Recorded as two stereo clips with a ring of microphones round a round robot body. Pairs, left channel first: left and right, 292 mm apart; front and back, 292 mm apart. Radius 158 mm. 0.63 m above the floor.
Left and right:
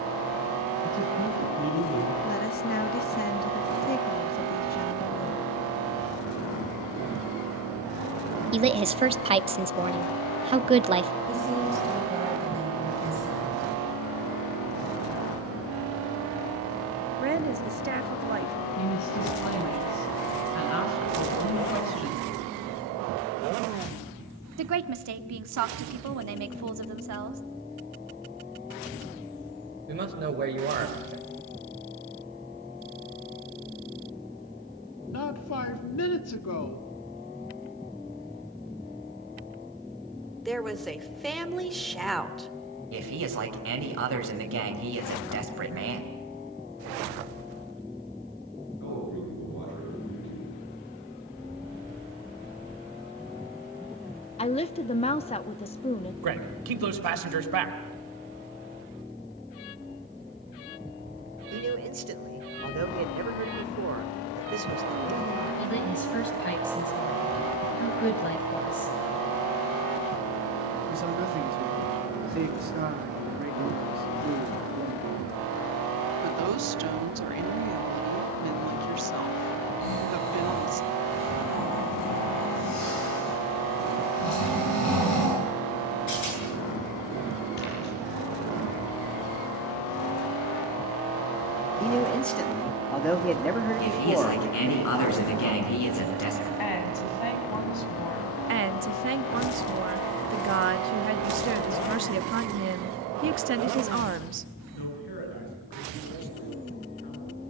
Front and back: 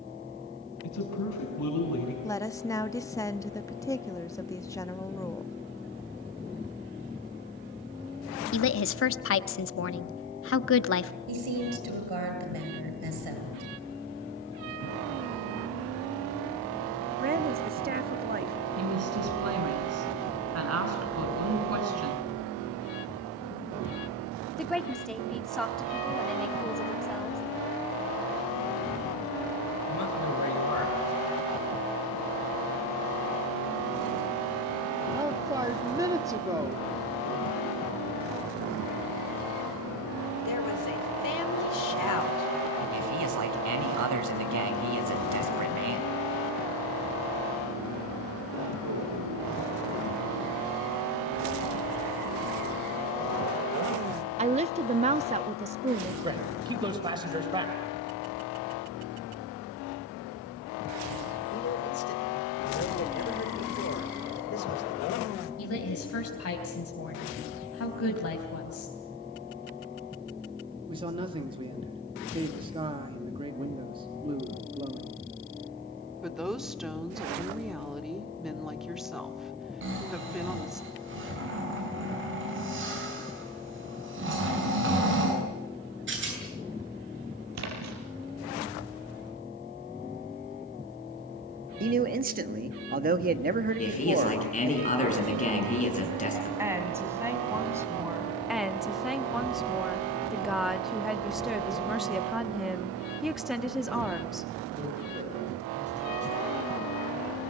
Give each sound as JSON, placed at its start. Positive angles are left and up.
{"t": 0.8, "sound": "a man speaking", "azimuth_deg": 25, "distance_m": 6.0}
{"t": 2.2, "sound": "a woman speaking", "azimuth_deg": 70, "distance_m": 0.7}
{"t": 8.5, "sound": "a woman speaking", "azimuth_deg": -25, "distance_m": 0.9}
{"t": 11.3, "sound": "a woman speaking", "azimuth_deg": -170, "distance_m": 10.0}
{"t": 17.2, "sound": "a woman speaking", "azimuth_deg": -135, "distance_m": 1.3}
{"t": 18.8, "sound": "a woman speaking", "azimuth_deg": 140, "distance_m": 7.0}
{"t": 24.6, "sound": "a woman speaking", "azimuth_deg": -90, "distance_m": 1.8}
{"t": 29.9, "sound": "a man speaking", "azimuth_deg": -35, "distance_m": 2.5}
{"t": 35.1, "sound": "a woman speaking", "azimuth_deg": 105, "distance_m": 1.6}
{"t": 40.5, "sound": "a woman speaking", "azimuth_deg": 0, "distance_m": 2.5}
{"t": 42.9, "sound": "a man speaking", "azimuth_deg": -145, "distance_m": 3.5}
{"t": 48.8, "sound": "a man speaking", "azimuth_deg": 145, "distance_m": 9.0}
{"t": 54.4, "sound": "a woman speaking", "azimuth_deg": 140, "distance_m": 0.6}
{"t": 56.2, "sound": "a man speaking", "azimuth_deg": -105, "distance_m": 3.5}
{"t": 61.5, "sound": "a man speaking", "azimuth_deg": -55, "distance_m": 2.5}
{"t": 65.6, "sound": "a woman speaking", "azimuth_deg": 40, "distance_m": 3.5}
{"t": 70.9, "sound": "a man speaking", "azimuth_deg": -120, "distance_m": 1.3}
{"t": 76.2, "sound": "a woman speaking", "azimuth_deg": -90, "distance_m": 1.2}
{"t": 79.8, "sound": "snoring", "azimuth_deg": 130, "distance_m": 7.5}
{"t": 86.1, "sound": "a rattle", "azimuth_deg": 130, "distance_m": 10.0}
{"t": 87.5, "sound": "a splash", "azimuth_deg": 150, "distance_m": 6.0}
{"t": 91.8, "sound": "a man speaking", "azimuth_deg": 175, "distance_m": 1.2}
{"t": 93.8, "sound": "a man speaking", "azimuth_deg": 65, "distance_m": 9.0}
{"t": 96.6, "sound": "a woman speaking", "azimuth_deg": 100, "distance_m": 5.0}
{"t": 98.5, "sound": "a woman speaking", "azimuth_deg": -90, "distance_m": 1.1}
{"t": 104.7, "sound": "a man speaking", "azimuth_deg": 115, "distance_m": 8.0}